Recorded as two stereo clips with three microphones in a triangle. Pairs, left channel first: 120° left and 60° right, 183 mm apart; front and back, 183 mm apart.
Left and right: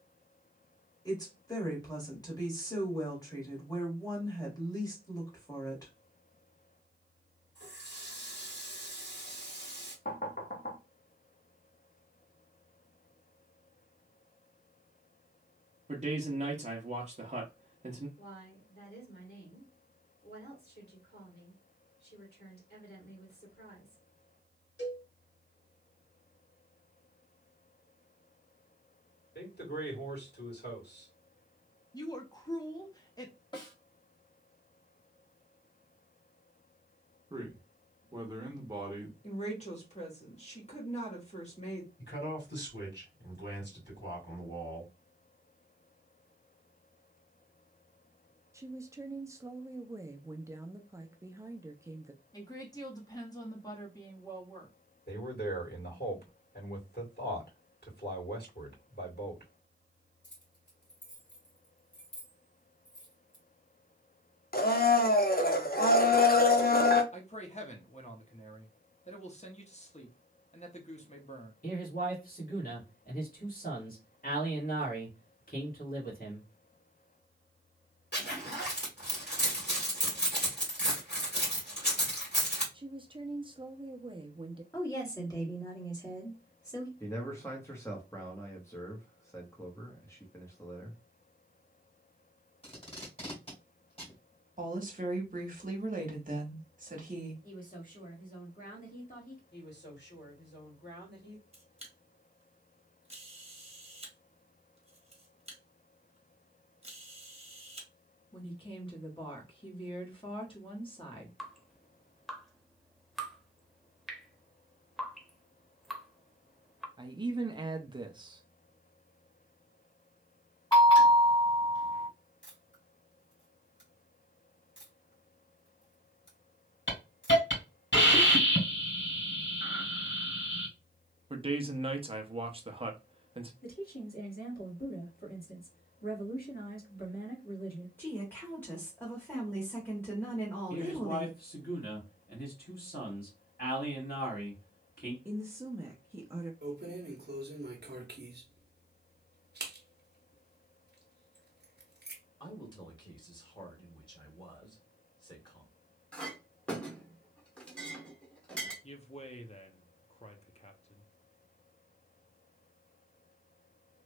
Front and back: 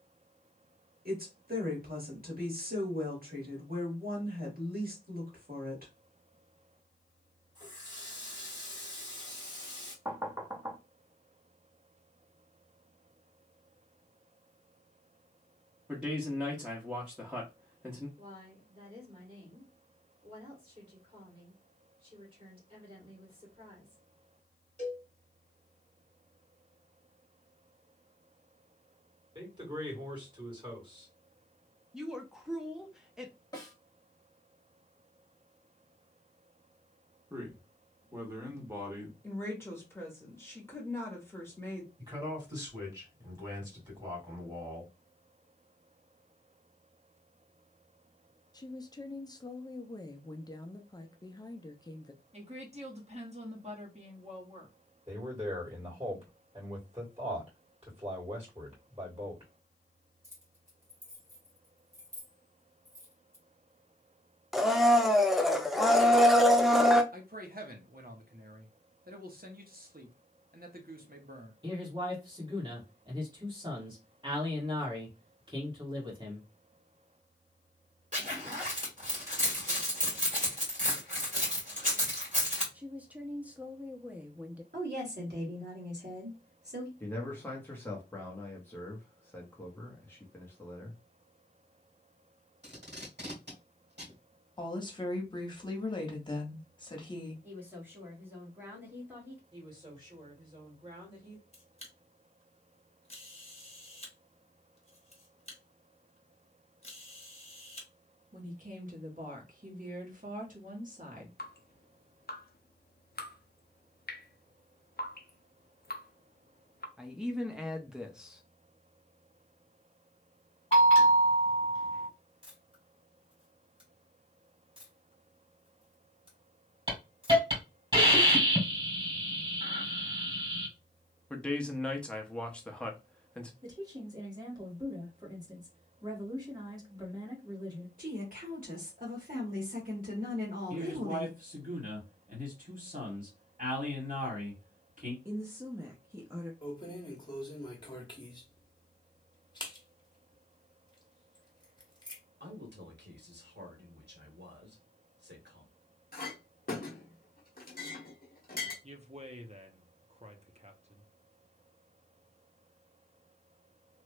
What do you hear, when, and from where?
1.1 s a woman speaking: 175° right, 1.6 m
7.5 s a running tap: 110° left, 2 m
10.1 s knocking: 110° left, 0.7 m
15.9 s a man speaking: 100° right, 0.8 m
18.2 s a woman speaking: 125° left, 2 m
24.8 s a cowbell: 125° left, 2 m
29.4 s a man speaking: 115° left, 2 m
31.9 s a woman speaking: 100° left, 0.6 m
33.5 s a snare drum: 65° left, 1.6 m
37.3 s a man speaking: 115° right, 1.0 m
39.2 s a woman speaking: 75° left, 1.7 m
42.0 s a man speaking: 110° left, 2.5 m
48.5 s a woman speaking: 15° right, 0.5 m
52.3 s a woman speaking: 175° left, 1.3 m
55.1 s a man speaking: 120° left, 2.5 m
60.2 s keys jangling: 105° left, 2.0 m
64.5 s a blender: 90° left, 0.6 m
67.1 s a man speaking: 165° left, 0.9 m
71.6 s a man speaking: 125° left, 1.8 m
78.1 s a zipper: 130° left, 2 m
82.7 s a woman speaking: 105° right, 0.7 m
84.7 s a woman speaking: 170° right, 2.0 m
87.0 s a man speaking: 65° left, 1.0 m
92.6 s tape being pulled: 175° left, 2 m
94.6 s a woman speaking: 55° right, 1.1 m
97.4 s a woman speaking: 105° left, 1.6 m
99.5 s a woman speaking: 115° left, 2 m
101.5 s a camera shutter: 30° right, 1.1 m
108.3 s a woman speaking: 170° left, 1.3 m
111.4 s dripping: 30° left, 0.6 m
117.0 s a man speaking: 100° right, 0.5 m
120.7 s a bell: 55° left, 1.8 m
122.4 s a camera shutter: 120° left, 1.9 m
126.9 s a hiss: 115° left, 2.5 m
131.3 s a man speaking: 80° right, 0.7 m
133.6 s a woman speaking: 115° left, 1.5 m
138.0 s a woman speaking: 165° right, 1.3 m
140.7 s a man speaking: 145° left, 2 m
145.2 s a woman speaking: 120° right, 0.7 m
146.6 s keys jangling: 60° right, 0.9 m
152.4 s a man speaking: 175° right, 1.6 m
156.1 s a clink: 35° left, 1.0 m
158.8 s a man speaking: 150° left, 0.6 m